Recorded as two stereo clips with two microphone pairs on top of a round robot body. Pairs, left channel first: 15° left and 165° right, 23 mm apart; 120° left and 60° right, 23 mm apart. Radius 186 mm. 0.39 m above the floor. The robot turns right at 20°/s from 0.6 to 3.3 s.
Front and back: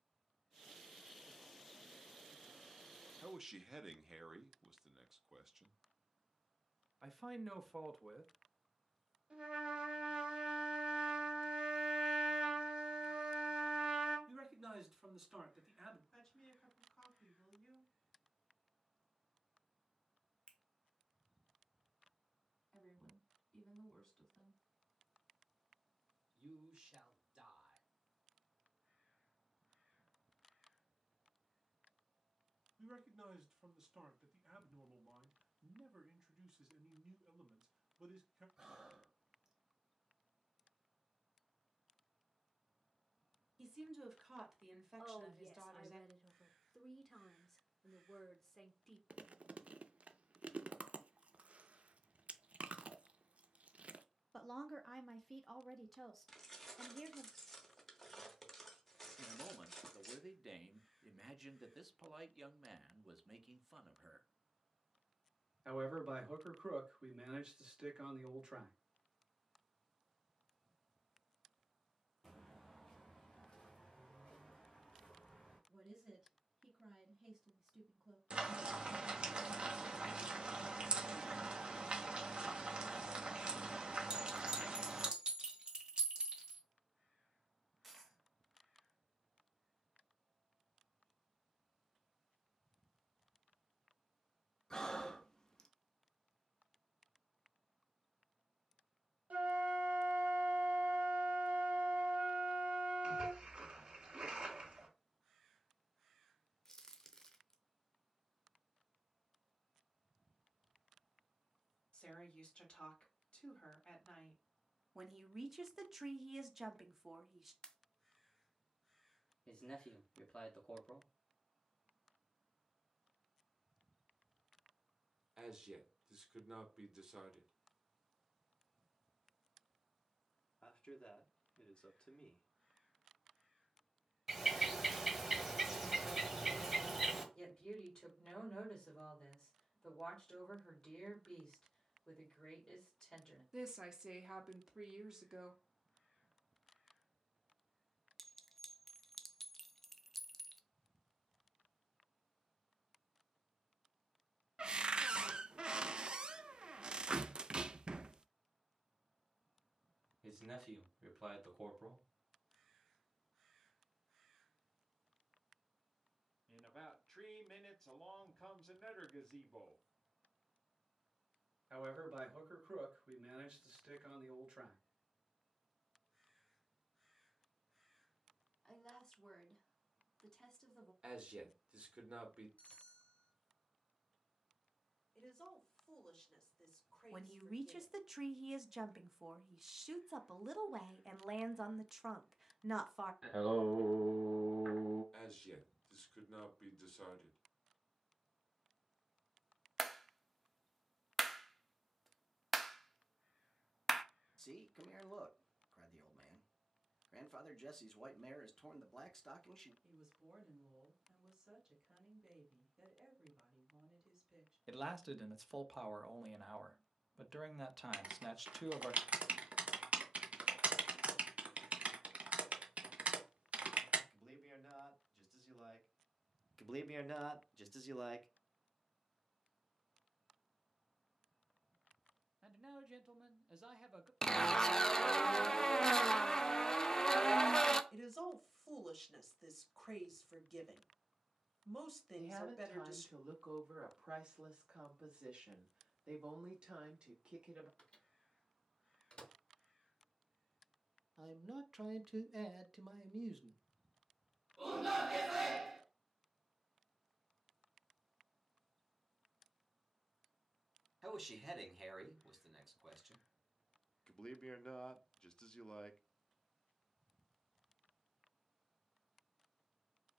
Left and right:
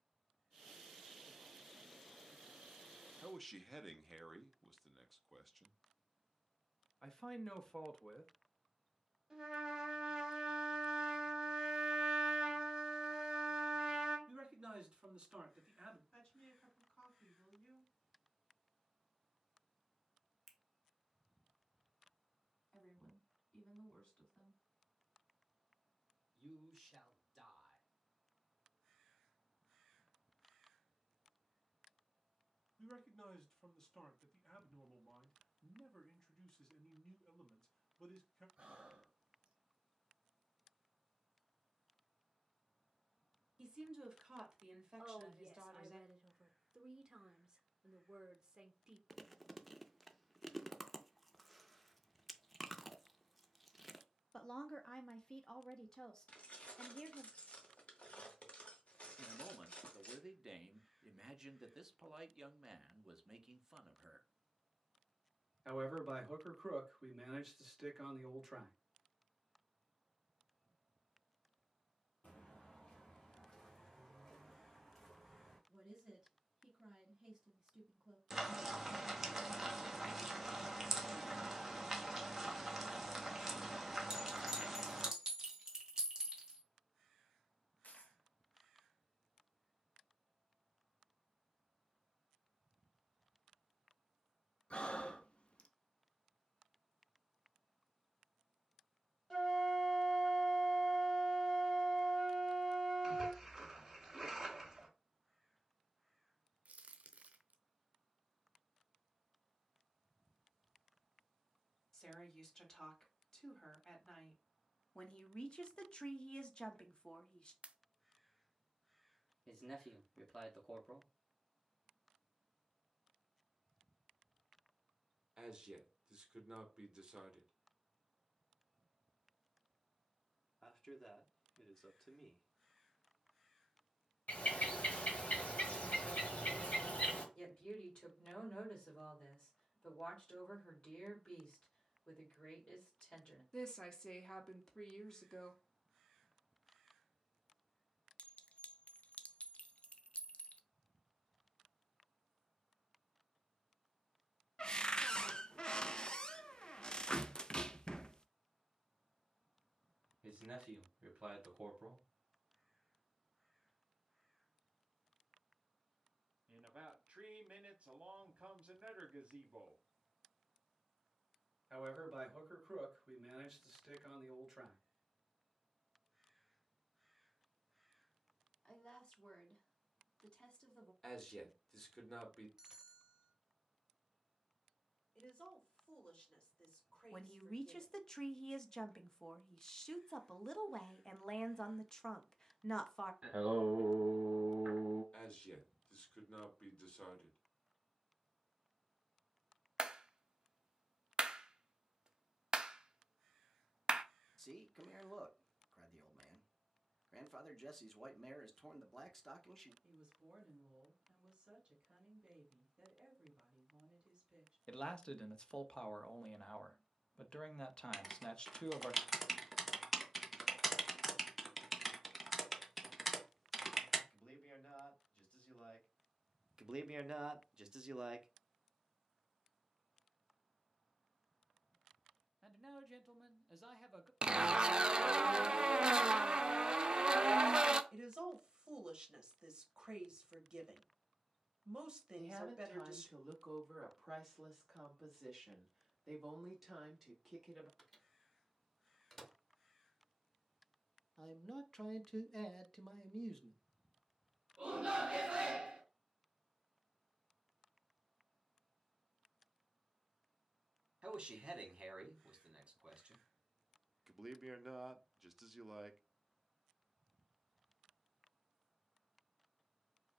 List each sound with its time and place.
3.2 s a man speaking: 160° right, 0.8 m; by 5.8 s 155° right, 0.8 m
7.0 s a man speaking: 130° left, 1.0 m
9.3 s a trumpet: 135° right, 2.5 m
14.3 s a man speaking: 100° right, 2 m
16.1 s a woman speaking: 90° left, 2.5 m
20.5 s a finger snap: 30° left, 1.0 m
22.7 s a woman speaking: 85° left, 3 m
26.4 s a man speaking: 150° right, 2 m
32.8 s a man speaking: 170° left, 1.3 m
38.6 s breathing: 100° right, 1.3 m
43.6 s a woman speaking: 105° right, 1.7 m
45.0 s a woman speaking: 75° right, 1.1 m
49.1 s chewing: 150° right, 0.5 m
54.3 s a woman speaking: 105° left, 0.8 m
56.3 s keys jangling: 100° left, 1.1 m
59.2 s a man speaking: 105° right, 0.9 m
65.7 s a man speaking: 140° right, 1.4 m
72.2 s footsteps: 100° left, 1.0 m; by 75.6 s 50° left, 2.5 m
75.7 s a woman speaking: 130° right, 1.6 m
78.3 s frying: 140° right, 1.1 m
84.1 s a clink: 120° right, 1.7 m
87.8 s a dropped coin: 110° left, 0.8 m
94.7 s breathing: 85° left, 0.6 m
99.3 s a flute: 165° right, 0.5 m
103.0 s a splash: 140° right, 2.5 m
106.7 s a crack: 50° right, 0.6 m
111.9 s a woman speaking: 55° left, 2 m
115.0 s a woman speaking: 135° left, 1.1 m
117.6 s a pop: 35° right, 0.6 m
119.5 s a man speaking: 60° left, 1.0 m
125.4 s a man speaking: 105° right, 1.3 m
130.6 s a man speaking: 60° left, 1.0 m
134.3 s a bird: 120° left, 1.2 m
137.3 s a woman speaking: 90° left, 1.9 m
143.5 s a woman speaking: 170° left, 1.2 m
148.2 s a clink: 100° left, 0.6 m
154.6 s a cupboard door: 170° left, 0.5 m
160.2 s a man speaking: 95° right, 1.6 m
166.5 s a man speaking: 60° right, 1.0 m
171.7 s a man speaking: 145° right, 2 m
178.7 s a woman speaking: 90° left, 1.7 m
181.0 s a man speaking: 165° right, 1.3 m
182.6 s a bell: 5° left, 0.6 m
185.2 s a woman speaking: 85° left, 2 m
187.1 s a woman speaking: 155° left, 0.9 m
193.2 s singing: 100° right, 0.9 m
195.1 s a man speaking: 90° left, 1.9 m
199.8 s a clap: 80° right, 0.8 m
204.4 s a man speaking: 65° left, 1.2 m
209.8 s a woman speaking: 105° right, 2.5 m
214.7 s a man speaking: 120° left, 0.8 m
217.9 s writing: 150° right, 0.6 m
224.1 s a man speaking: 120° left, 1.6 m
226.6 s a man speaking: 70° right, 0.8 m
232.4 s a man speaking: 140° right, 1.0 m
234.2 s a zipper: 40° right, 0.7 m
237.9 s a woman speaking: 80° right, 1.4 m
242.2 s a woman speaking: 135° right, 1.2 m
247.8 s a microwave: 45° left, 1.2 m
251.2 s a man speaking: 160° left, 1.0 m
254.6 s a shout: 90° right, 1.9 m
261.0 s a man speaking: 90° right, 1.5 m
264.1 s a man speaking: 10° left, 0.8 m